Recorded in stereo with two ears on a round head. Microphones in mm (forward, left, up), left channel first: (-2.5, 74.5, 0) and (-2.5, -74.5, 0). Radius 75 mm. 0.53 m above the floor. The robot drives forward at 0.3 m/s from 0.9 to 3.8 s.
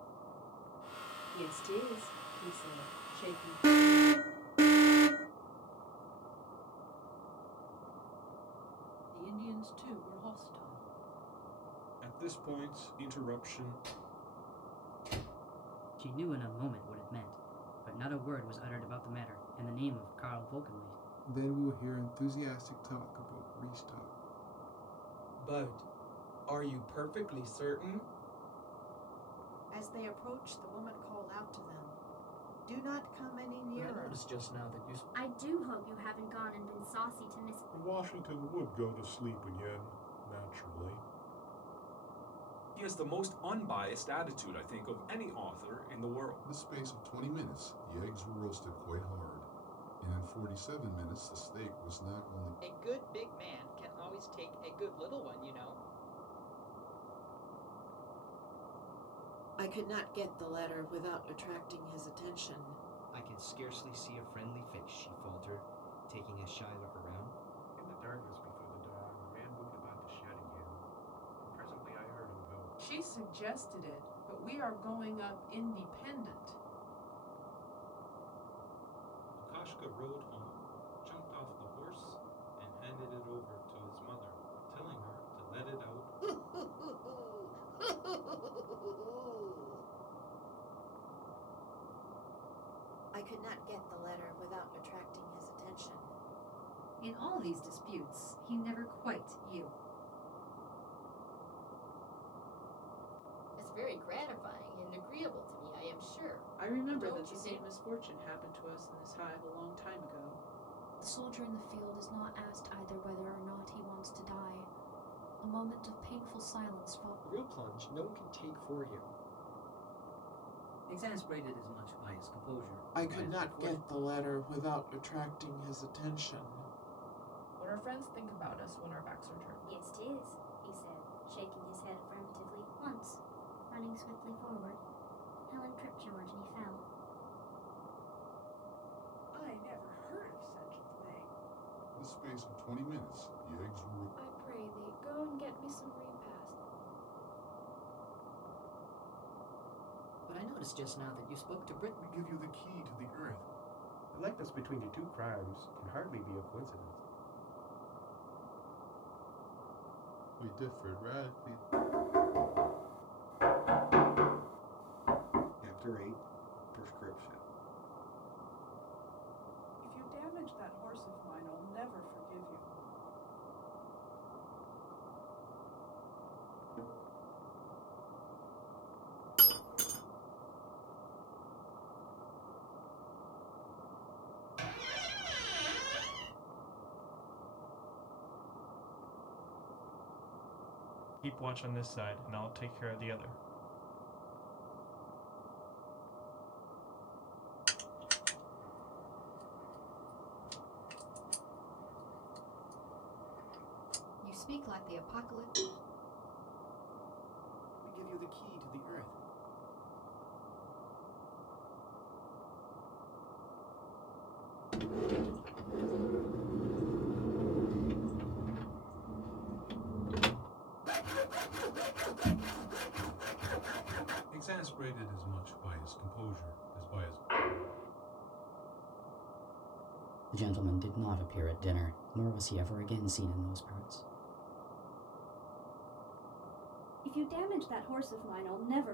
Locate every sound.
1.3 s a woman speaking: 35° left (ahead or behind), 0.8 m; by 3.5 s 25° left (ahead or behind), 1.2 m
3.6 s an alarm: 15° right (ahead or behind), 1.0 m
9.1 s a woman speaking: 35° right (ahead or behind), 1.5 m
12.0 s a man speaking: 55° right (ahead or behind), 2.5 m
13.8 s a microwave: 55° right (ahead or behind), 3 m
16.0 s a man speaking: 5° left (ahead or behind), 0.9 m
21.3 s a man speaking: 25° left (ahead or behind), 0.8 m
25.4 s a woman speaking: 5° left (ahead or behind), 1.8 m
29.7 s a woman speaking: 15° right (ahead or behind), 0.8 m
33.8 s a man speaking: 10° left (ahead or behind), 1.5 m
35.1 s a woman speaking: 50° right (ahead or behind), 3 m
37.7 s a man speaking: 15° left (ahead or behind), 0.8 m
42.8 s a man speaking: 10° left (ahead or behind), 1.2 m
46.5 s a man speaking: 25° right (ahead or behind), 1.1 m
52.6 s a woman speaking: 5° right (ahead or behind), 0.9 m
59.6 s a woman speaking: 35° right (ahead or behind), 1.0 m
63.1 s a man speaking: 35° right (ahead or behind), 0.9 m
67.8 s a man speaking: 40° right (ahead or behind), 3 m
72.8 s a woman speaking: 10° left (ahead or behind), 1.8 m
79.3 s a man speaking: 45° right (ahead or behind), 2.5 m
86.2 s laughter: 5° right (ahead or behind), 1.5 m
93.1 s a woman speaking: 20° right (ahead or behind), 1.7 m
97.0 s a woman speaking: 45° right (ahead or behind), 2.5 m
103.6 s a woman speaking: 25° right (ahead or behind), 1.8 m
106.6 s a woman speaking: 20° right (ahead or behind), 0.9 m
111.0 s a woman speaking: 55° right (ahead or behind), 3.5 m
117.2 s a man speaking: 25° left (ahead or behind), 0.9 m
120.9 s a man speaking: 45° right (ahead or behind), 2.5 m
123.0 s a woman speaking: 20° left (ahead or behind), 0.9 m
127.6 s a woman speaking: 25° right (ahead or behind), 3 m
129.7 s a woman speaking: 20° right (ahead or behind), 0.9 m
132.8 s a woman speaking: 25° right (ahead or behind), 1.2 m
139.3 s a woman speaking: 55° right (ahead or behind), 1.9 m
141.9 s a man speaking: 55° right (ahead or behind), 3 m
144.2 s a woman speaking: 5° right (ahead or behind), 1.2 m
150.3 s a man speaking: 30° right (ahead or behind), 1.1 m
152.0 s a man speaking: 55° right (ahead or behind), 3 m
154.1 s a man speaking: 20° right (ahead or behind), 0.7 m
160.4 s a man speaking: 20° right (ahead or behind), 0.8 m
161.7 s knocking: 40° left (ahead or behind), 1.2 m
165.6 s a man speaking: 20° left (ahead or behind), 1.1 m
169.8 s a woman speaking: 25° right (ahead or behind), 2.5 m
176.8 s a guitar: 50° right (ahead or behind), 3 m
179.4 s breaking glass: 60° right (ahead or behind), 1.8 m
184.6 s a squeak: 40° right (ahead or behind), 1.4 m
191.2 s a man speaking: 5° left (ahead or behind), 0.7 m
197.7 s crushing: 15° right (ahead or behind), 1.9 m
204.2 s a woman speaking: 60° right (ahead or behind), 3 m
205.6 s a cowbell: 65° right (ahead or behind), 1.0 m
207.8 s a man speaking: 30° right (ahead or behind), 0.8 m
214.7 s a sliding door: 5° left (ahead or behind), 0.8 m
220.9 s scissors: 5° left (ahead or behind), 1.1 m
224.3 s a man speaking: 10° left (ahead or behind), 1.8 m
227.3 s a clunk: 15° left (ahead or behind), 0.8 m
230.3 s a man speaking: 20° right (ahead or behind), 0.6 m
237.1 s a woman speaking: 35° right (ahead or behind), 0.9 m